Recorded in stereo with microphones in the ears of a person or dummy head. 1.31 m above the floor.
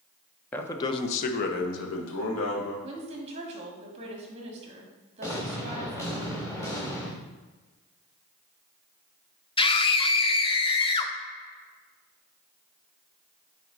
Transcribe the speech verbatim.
Half a dozen cigarette ends have been thrown down. Winston Churchill, the British minister, thus responsible for the fire.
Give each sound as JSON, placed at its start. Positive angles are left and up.
{"t": 0.5, "sound": "a man speaking", "side_deg": 15, "distance_m": 0.8}
{"t": 2.8, "sound": "a woman speaking", "side_deg": -30, "distance_m": 1.8}
{"t": 5.2, "sound": "an explosion", "side_deg": 10, "distance_m": 1.2}
{"t": 9.6, "sound": "a scream", "side_deg": 25, "distance_m": 0.6}